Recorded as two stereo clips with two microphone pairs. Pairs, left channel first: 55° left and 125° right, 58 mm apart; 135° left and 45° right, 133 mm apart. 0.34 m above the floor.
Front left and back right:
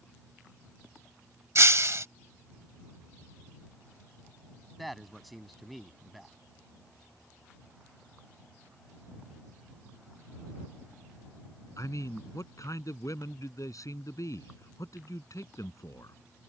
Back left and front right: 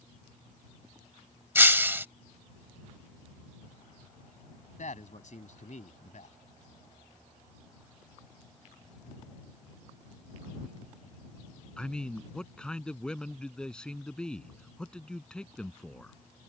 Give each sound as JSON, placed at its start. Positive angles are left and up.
{"t": 1.6, "sound": "breaking glass", "azimuth_deg": -115}
{"t": 4.8, "sound": "a man speaking", "azimuth_deg": 145}
{"t": 11.8, "sound": "a man speaking", "azimuth_deg": 50}